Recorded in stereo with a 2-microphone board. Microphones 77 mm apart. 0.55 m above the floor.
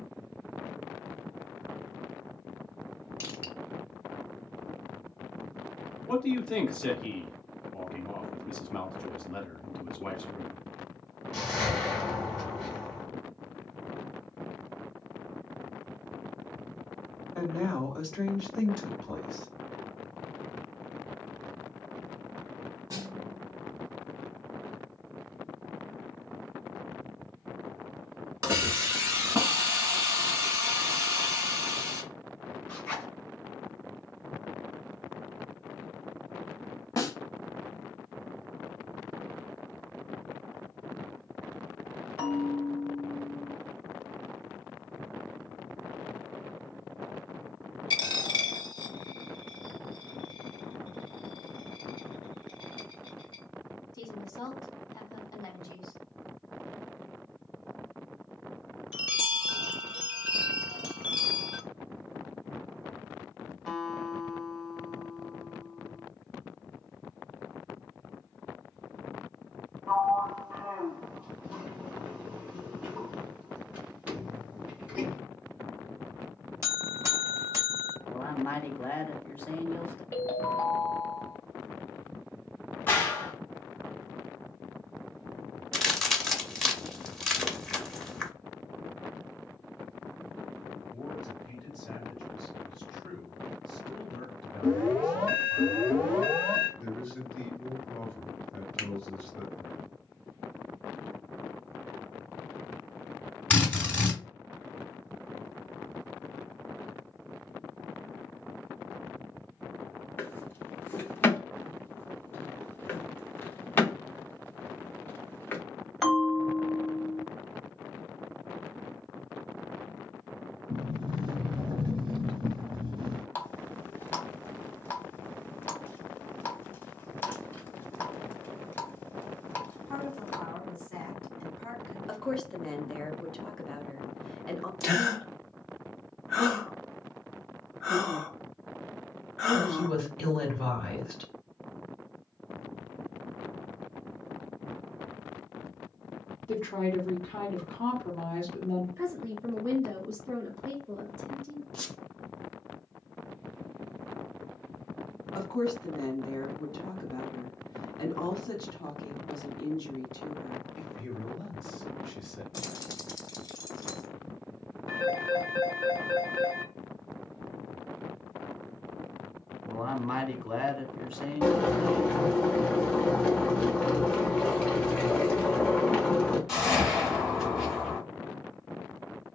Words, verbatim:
"What do you think?" said he, walking off with Missus Mountjoy's letter into his wife's room. And now a strange thing took place. Season with salt, pepper, and lemon juice. Well, I'm mighty glad if you're saying you'll stay. Hordes of painted savages, it is true, still lurked about the park. There is indeed no proverb that tells us that the Part of the flour was sacked, and part con- Of course the men there would talk about her, and all- He was ill-advised. They've tried every kind of compromise, but none. Presently, from a window was thrown a plateful of tempting. Of course the men there would talk about her, and all such talking was an injury to her. If he relents, she said. Well, I'm mighty glad if you're saying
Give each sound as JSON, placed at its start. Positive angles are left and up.
{"t": 3.2, "sound": "crushing", "side_deg": -35, "distance_m": 0.8}
{"t": 6.1, "sound": "a man speaking", "side_deg": 10, "distance_m": 0.9}
{"t": 11.3, "sound": "a whoosh", "side_deg": 5, "distance_m": 2.0}
{"t": 17.4, "sound": "a woman speaking", "side_deg": 15, "distance_m": 2.0}
{"t": 22.9, "sound": "a snare drum", "side_deg": -45, "distance_m": 0.7}
{"t": 28.4, "sound": "a hiss", "side_deg": -35, "distance_m": 1.1}
{"t": 32.7, "sound": "a zipper", "side_deg": 15, "distance_m": 1.3}
{"t": 37.0, "sound": "a snare drum", "side_deg": 45, "distance_m": 0.7}
{"t": 42.2, "sound": "a bell", "side_deg": -25, "distance_m": 1.2}
{"t": 47.9, "sound": "a dropped coin", "side_deg": 70, "distance_m": 0.7}
{"t": 53.9, "sound": "a woman speaking", "side_deg": 50, "distance_m": 1.2}
{"t": 58.9, "sound": "a chime", "side_deg": -15, "distance_m": 0.6}
{"t": 63.7, "sound": "a guitar", "side_deg": 0, "distance_m": 0.8}
{"t": 69.9, "sound": "a sliding door", "side_deg": -15, "distance_m": 1.3}
{"t": 76.6, "sound": "a buzzer", "side_deg": -40, "distance_m": 0.7}
{"t": 78.1, "sound": "a man speaking", "side_deg": 25, "distance_m": 0.9}
{"t": 80.1, "sound": "a ringtone", "side_deg": 30, "distance_m": 1.0}
{"t": 82.9, "sound": "a gunshot", "side_deg": 25, "distance_m": 1.0}
{"t": 85.7, "sound": "a crack", "side_deg": 0, "distance_m": 0.8}
{"t": 90.9, "sound": "a man speaking", "side_deg": 10, "distance_m": 2.0}
{"t": 94.6, "sound": "an alarm", "side_deg": -20, "distance_m": 1.6}
{"t": 96.8, "sound": "a man speaking", "side_deg": 15, "distance_m": 1.6}
{"t": 98.8, "sound": "a finger snap", "side_deg": 5, "distance_m": 0.8}
{"t": 103.5, "sound": "a drill", "side_deg": 15, "distance_m": 1.9}
{"t": 110.2, "sound": "a drawer", "side_deg": 25, "distance_m": 0.7}
{"t": 116.0, "sound": "a bell", "side_deg": 0, "distance_m": 0.7}
{"t": 120.7, "sound": "a sliding door", "side_deg": -80, "distance_m": 0.6}
{"t": 123.3, "sound": "a running tap", "side_deg": 25, "distance_m": 0.7}
{"t": 129.9, "sound": "a woman speaking", "side_deg": 15, "distance_m": 2.0}
{"t": 132.1, "sound": "a woman speaking", "side_deg": 5, "distance_m": 0.7}
{"t": 134.8, "sound": "a gasp", "side_deg": 0, "distance_m": 1.4}
{"t": 139.5, "sound": "a woman speaking", "side_deg": 10, "distance_m": 2.0}
{"t": 146.5, "sound": "a woman speaking", "side_deg": 25, "distance_m": 1.2}
{"t": 149.0, "sound": "a woman speaking", "side_deg": -30, "distance_m": 1.1}
{"t": 151.7, "sound": "a squeak", "side_deg": 10, "distance_m": 0.9}
{"t": 155.3, "sound": "a woman speaking", "side_deg": 55, "distance_m": 1.1}
{"t": 160.8, "sound": "a man speaking", "side_deg": 0, "distance_m": 1.7}
{"t": 162.5, "sound": "keys jangling", "side_deg": 50, "distance_m": 0.7}
{"t": 164.9, "sound": "a phone ringing", "side_deg": 55, "distance_m": 0.8}
{"t": 169.7, "sound": "a man speaking", "side_deg": -15, "distance_m": 1.0}
{"t": 171.4, "sound": "boiling", "side_deg": 15, "distance_m": 1.1}
{"t": 176.5, "sound": "a whoosh", "side_deg": -5, "distance_m": 1.7}